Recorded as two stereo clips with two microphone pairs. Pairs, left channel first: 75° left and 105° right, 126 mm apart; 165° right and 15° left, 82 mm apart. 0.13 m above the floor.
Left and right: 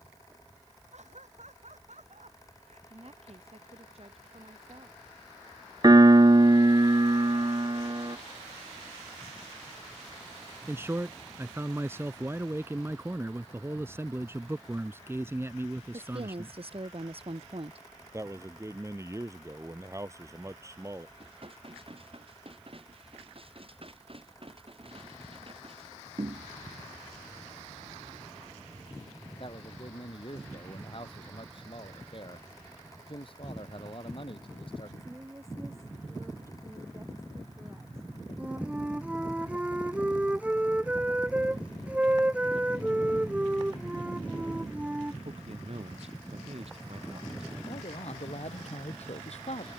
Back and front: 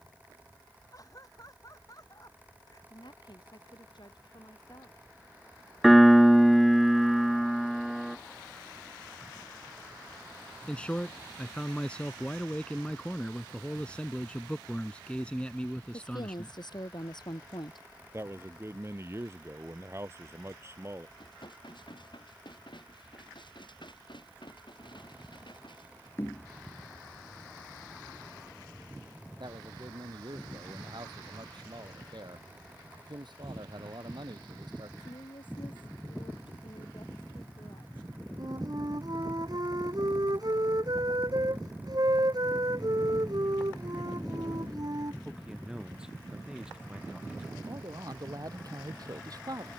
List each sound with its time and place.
0.9 s laughter: 120° right; by 2.8 s 125° right
2.9 s a woman speaking: 140° right
5.8 s a piano: 75° right
10.7 s a man speaking: 120° right
15.9 s a woman speaking: 140° right
18.1 s a man speaking: 40° right
21.2 s dishes clattering: 145° right
26.2 s knocking: 120° right
29.4 s a man speaking: 35° left
35.0 s a woman speaking: 170° right
38.4 s a flute: 25° right
45.2 s a man speaking: 65° right
47.7 s a man speaking: 50° left